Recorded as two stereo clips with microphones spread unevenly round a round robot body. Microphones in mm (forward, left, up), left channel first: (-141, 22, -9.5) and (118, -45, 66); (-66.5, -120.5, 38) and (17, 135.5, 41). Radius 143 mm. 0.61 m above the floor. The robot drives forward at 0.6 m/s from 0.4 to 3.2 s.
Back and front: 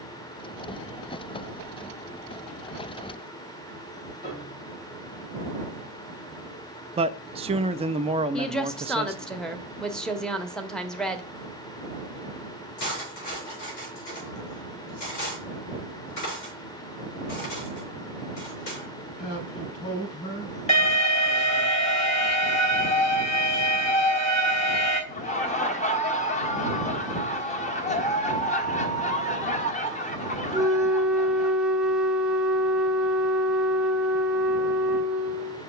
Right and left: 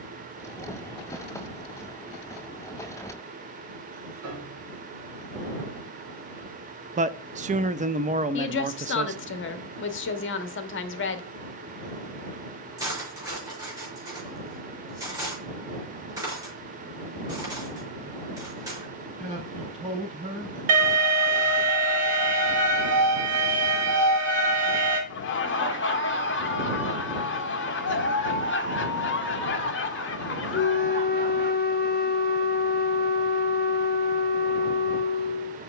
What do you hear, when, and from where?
4.2 s a piano: 105° left, 3 m
7.0 s a man speaking: 65° left, 0.6 m
8.3 s a woman speaking: 125° right, 1.2 m
12.8 s cutlery clinking: 150° left, 5 m
19.2 s a man speaking: 135° left, 4 m
20.7 s an alarm: 100° left, 4 m
25.1 s laughter: 145° right, 1.4 m
30.5 s a flute: 125° right, 0.7 m